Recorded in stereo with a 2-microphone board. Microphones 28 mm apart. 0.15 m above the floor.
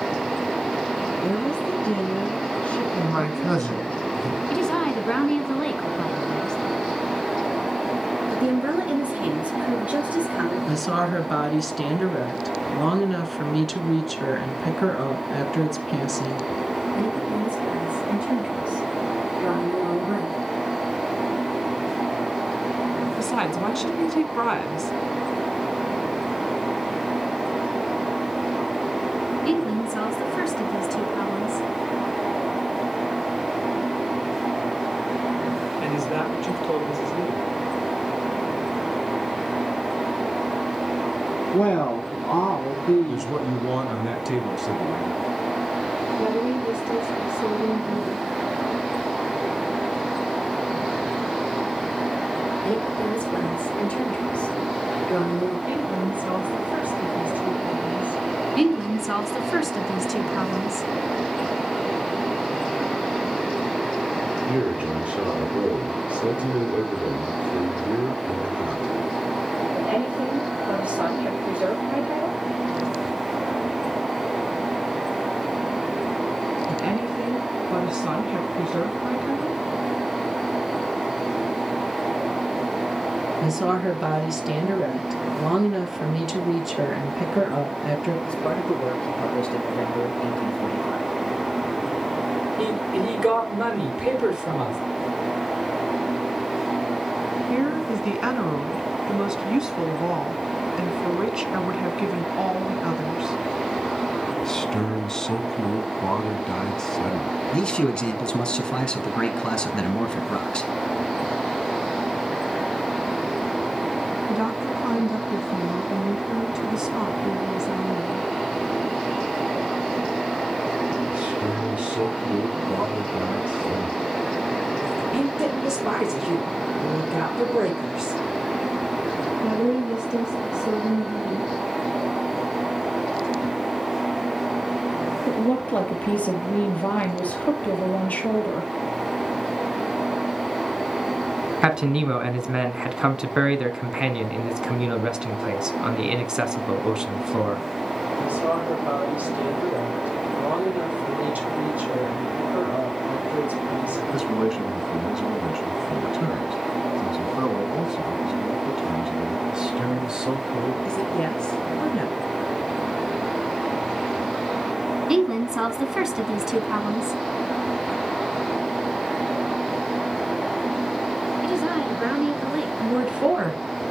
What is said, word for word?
Where was the dinner? My cousin. It is I, the brownie of the lake, replied the voice. The umbrella in his hands proved just as common. I saw her body stand erect, long enough for me to reach her and pick her up after its passing. Then it began his glass and turned to us, drawing a long breath. Besides, why should we take bribes? England solves the first of these two problems. And is that what you've told Missus Lee? Well, all of these. Is what you want on that table, Sybil. Buttery vistas of sylvan beauty. He put down his glass and turned to us, drawing a long England solves the first of these two problems. England solves the first of these two problems. Here, John Shaw Road, Sentinel Overland for a year and a half. Did anything but a son have preserved my title? Did anything but a son have preserved my title? I saw her body stand erect, long enough for me to reach her and pick her up after it was part of the work he published in November eighteen forty-five. He, he got money, papers from us. Here is the Aneroid, the most useful of all, and for which I would have given all the others. Stern, sulky old father died suddenly. These few examples must suffice of the great class of metamorphic rocks. The doctor climbed up with me and returned to the spot where he was lying. Stern, sulky old father died suddenly. Ain't that despises you? Look out for breakers. Buttery vistas of sylvan beauty. It looked like a piece of green vine was hooked over one shoulder. Captain Nemo and his men had come to bury their companion in this communal resting place on the inaccessible ocean floor. I saw her body stand erect, long enough for me to reach her and pick her up after its passing. This relation of the females are mentioned four times, since Othello also is multiple times in the stern sulky. Is it yes or no? England solves the first of these two problems. It is I, the brownie of the lake. Word four.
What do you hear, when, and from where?
1.2 s a woman speaking: 30° left (ahead or behind), 1.2 m; by 4.0 s 65° left (ahead or behind), 3 m
3.0 s a man speaking: centre (ahead or behind), 1.0 m
4.5 s a woman speaking: 25° left (ahead or behind), 1.2 m
8.3 s a woman speaking: 60° right (ahead or behind), 2.5 m
10.7 s a woman speaking: 5° left (ahead or behind), 1.7 m
16.9 s a woman speaking: 55° right (ahead or behind), 3 m
23.2 s a woman speaking: 10° left (ahead or behind), 1.2 m
29.4 s a woman speaking: 15° left (ahead or behind), 1.7 m
35.8 s a man speaking: 5° right (ahead or behind), 3 m
41.5 s a woman speaking: 60° left (ahead or behind), 2.5 m
43.1 s a man speaking: 15° right (ahead or behind), 1.5 m
46.2 s a woman speaking: 35° right (ahead or behind), 2.5 m
52.6 s a woman speaking: 50° left (ahead or behind), 3.5 m
55.7 s a woman speaking: 70° right (ahead or behind), 4.5 m
58.6 s a woman speaking: centre (ahead or behind), 1.5 m
64.5 s a man speaking: 50° right (ahead or behind), 3 m
69.7 s a woman speaking: 50° right (ahead or behind), 6 m
76.7 s a woman speaking: 30° right (ahead or behind), 1.3 m
83.4 s a woman speaking: 10° right (ahead or behind), 2.5 m
88.3 s a man speaking: 40° left (ahead or behind), 3 m
92.6 s a man speaking: 25° right (ahead or behind), 4 m
97.5 s a woman speaking: 25° right (ahead or behind), 1.1 m
104.4 s a man speaking: 20° left (ahead or behind), 1.1 m
107.5 s a man speaking: 35° left (ahead or behind), 1.3 m
114.3 s a woman speaking: 25° right (ahead or behind), 1.5 m
121.1 s a man speaking: 65° right (ahead or behind), 4 m
124.8 s a woman speaking: 35° right (ahead or behind), 3.5 m
129.4 s a woman speaking: 30° right (ahead or behind), 2.0 m
135.3 s a woman speaking: 65° left (ahead or behind), 3 m
141.6 s a man speaking: 25° right (ahead or behind), 1.1 m
148.2 s a woman speaking: 75° right (ahead or behind), 6.5 m
154.1 s a man speaking: 20° right (ahead or behind), 1.6 m
159.5 s a man speaking: 25° right (ahead or behind), 4 m
160.8 s a woman speaking: 35° left (ahead or behind), 1.8 m
165.1 s a woman speaking: 20° right (ahead or behind), 1.1 m
171.4 s a woman speaking: 25° right (ahead or behind), 1.6 m
172.8 s a woman speaking: 40° right (ahead or behind), 1.6 m